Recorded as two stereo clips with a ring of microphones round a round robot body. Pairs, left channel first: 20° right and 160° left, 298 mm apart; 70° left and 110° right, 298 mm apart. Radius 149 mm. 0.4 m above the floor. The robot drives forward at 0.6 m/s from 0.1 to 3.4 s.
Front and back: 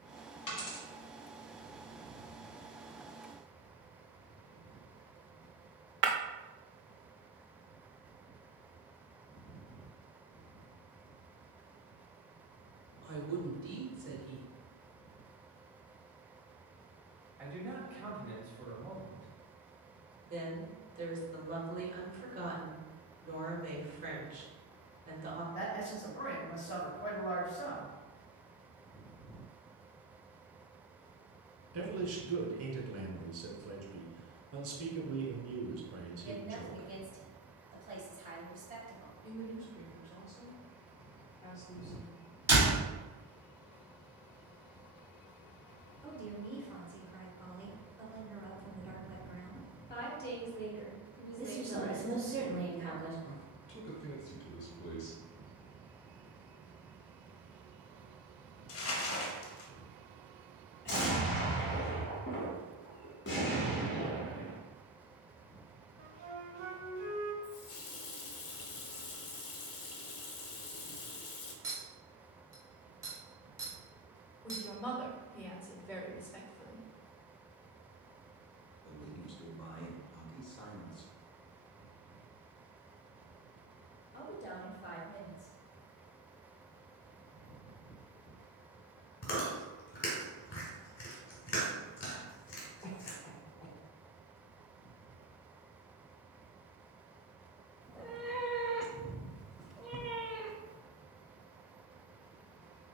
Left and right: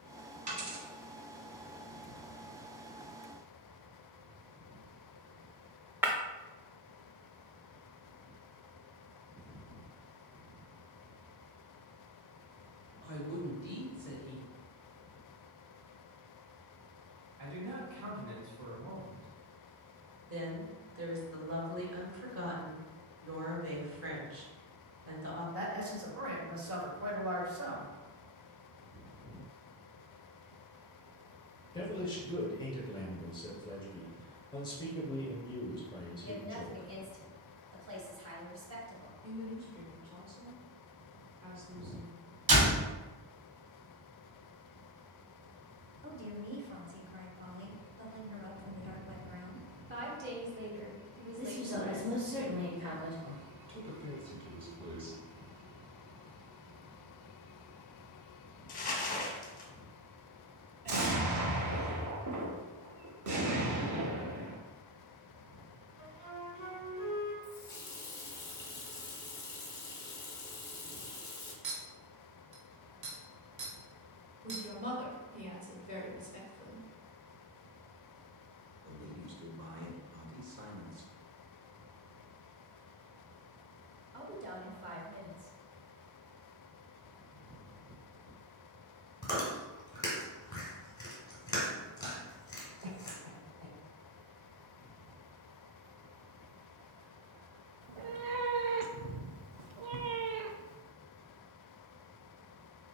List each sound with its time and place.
0.5 s a dropped coin: 45° right, 1.5 m; by 0.8 s 55° right, 1.3 m
6.0 s breaking glass: 170° left, 0.6 m
13.0 s a woman speaking: 160° right, 1.8 m
17.4 s a man speaking: 120° right, 1.6 m
20.3 s a woman speaking: 145° right, 1.6 m
25.5 s a man speaking: 85° right, 1.2 m
31.7 s a man speaking: 140° left, 1.1 m
36.2 s a woman speaking: 140° right, 1.9 m
39.2 s a woman speaking: 90° right, 1.1 m
42.5 s a door slam: 120° right, 1.8 m
46.0 s a woman speaking: 120° right, 1.2 m
49.9 s a woman speaking: 70° right, 1.2 m
51.4 s a woman speaking: 155° right, 1.5 m
53.2 s a man speaking: 45° right, 1.5 m
58.7 s crumpling: 10° left, 0.6 m
60.9 s an explosion: 80° right, 1.4 m
66.0 s a flute: 160° left, 1.2 m
67.4 s a running tap: 5° right, 0.6 m
71.6 s a clink: 125° right, 0.9 m
74.4 s a woman speaking: 95° right, 1.2 m
78.8 s a man speaking: 90° right, 1.1 m
84.1 s a woman speaking: 60° right, 1.2 m
89.2 s chewing: 5° right, 1.6 m
92.8 s a cough: 85° right, 1.5 m
97.8 s a cat meowing: 115° right, 0.5 m